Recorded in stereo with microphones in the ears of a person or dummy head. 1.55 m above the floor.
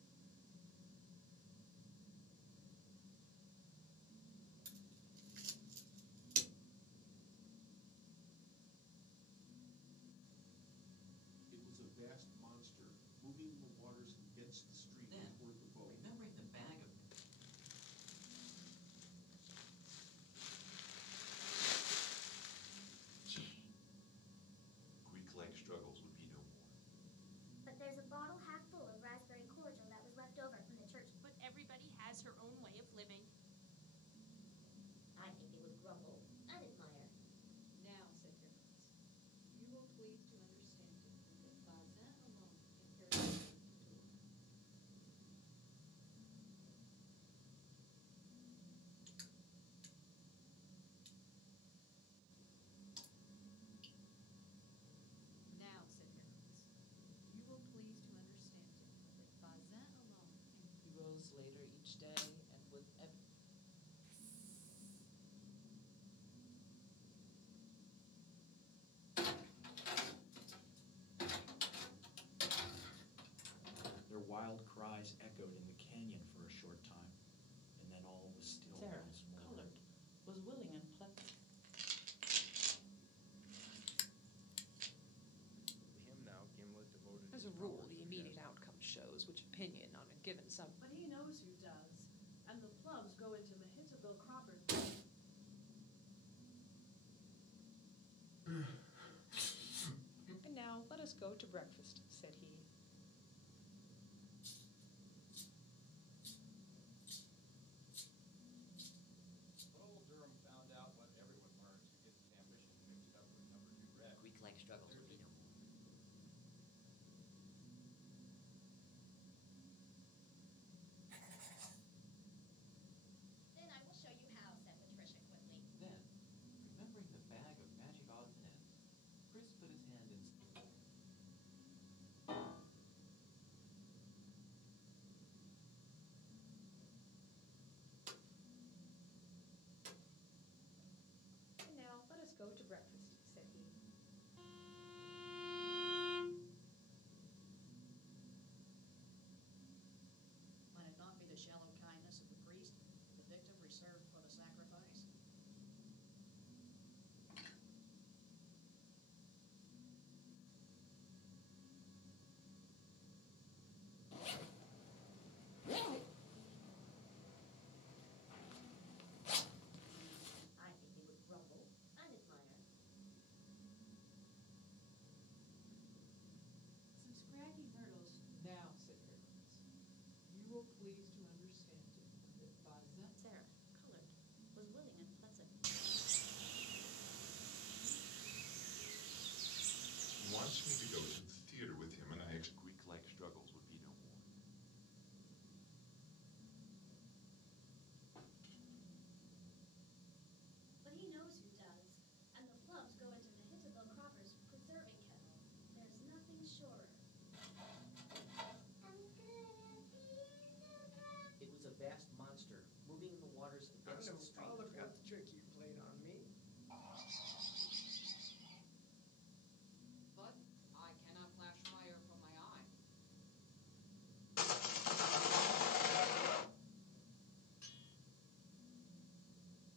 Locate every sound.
4.7 s scissors: 50° right (ahead or behind), 1.9 m
11.5 s a man speaking: 20° right (ahead or behind), 2.5 m
15.1 s a man speaking: 70° right (ahead or behind), 1.5 m
17.1 s crumpling: 60° left (ahead or behind), 0.5 m
23.2 s whispering: 65° left (ahead or behind), 2.5 m
25.1 s a man speaking: 75° left (ahead or behind), 1.8 m
27.7 s a woman speaking: 65° left (ahead or behind), 1.2 m
31.2 s a woman speaking: 65° right (ahead or behind), 0.5 m
35.2 s a woman speaking: 30° left (ahead or behind), 2 m
37.7 s a woman speaking: 10° right (ahead or behind), 2.5 m
43.1 s a door slam: 60° right (ahead or behind), 1.7 m
49.1 s crushing: 5° right (ahead or behind), 3 m
55.5 s a woman speaking: 65° left (ahead or behind), 0.9 m
60.8 s a woman speaking: 25° left (ahead or behind), 1.0 m
62.2 s breaking glass: 25° left (ahead or behind), 0.7 m
64.0 s a hiss: 40° right (ahead or behind), 0.6 m
69.2 s a clunk: 45° left (ahead or behind), 1.9 m
74.1 s a man speaking: 30° left (ahead or behind), 0.9 m
78.8 s a woman speaking: 5° left (ahead or behind), 1.6 m
81.2 s a rattle: 40° right (ahead or behind), 0.6 m
83.9 s crushing: 30° left (ahead or behind), 0.5 m
86.0 s a man speaking: 15° right (ahead or behind), 0.6 m
87.3 s a woman speaking: 15° left (ahead or behind), 0.5 m
90.8 s a woman speaking: 85° left, 1.0 m
94.7 s a door slam: 50° right (ahead or behind), 0.8 m
98.5 s crying: 60° left (ahead or behind), 2.5 m
100.4 s a woman speaking: 25° left (ahead or behind), 0.6 m
104.4 s a dropped coin: 10° left (ahead or behind), 2.5 m
109.7 s a man speaking: 15° right (ahead or behind), 2.5 m
114.2 s a man speaking: 50° left (ahead or behind), 0.9 m
121.1 s writing: 40° right (ahead or behind), 1.0 m
123.5 s a woman speaking: 55° left (ahead or behind), 1.5 m
125.8 s a man speaking: 30° left (ahead or behind), 1.0 m
130.4 s a cupboard door: 10° right (ahead or behind), 1.3 m
132.3 s a piano: 25° left (ahead or behind), 1.9 m
138.1 s hammering: 40° right (ahead or behind), 1.4 m
141.7 s a woman speaking: 10° left (ahead or behind), 0.8 m
144.4 s a violin: centre (ahead or behind), 0.9 m
150.7 s a man speaking: 80° right, 1.2 m
157.3 s cutlery clinking: 35° left (ahead or behind), 1.1 m
164.1 s a zipper: 30° left (ahead or behind), 0.5 m
170.6 s a woman speaking: 70° left (ahead or behind), 1.3 m
177.0 s a woman speaking: 15° right (ahead or behind), 2.5 m
178.3 s a woman speaking: 5° left (ahead or behind), 1.7 m
183.2 s a woman speaking: 60° right (ahead or behind), 0.6 m
185.6 s a bird: 70° right (ahead or behind), 0.5 m
190.2 s a man speaking: 75° left (ahead or behind), 1.8 m
192.6 s a man speaking: 20° left (ahead or behind), 0.6 m
198.2 s a drawer: 15° left (ahead or behind), 1.3 m
200.8 s a woman speaking: 25° right (ahead or behind), 1.8 m
207.3 s sawing: 10° right (ahead or behind), 3 m
208.8 s singing: 5° left (ahead or behind), 2.5 m
211.4 s a man speaking: centre (ahead or behind), 1.1 m
213.8 s a man speaking: 55° left (ahead or behind), 1.1 m
216.7 s a bird: 15° right (ahead or behind), 2.5 m
220.1 s a woman speaking: 65° left (ahead or behind), 1.8 m
221.7 s a snare drum: 40° left (ahead or behind), 2 m
224.4 s sawing: 45° left (ahead or behind), 0.5 m
227.6 s a bell: 15° left (ahead or behind), 1.5 m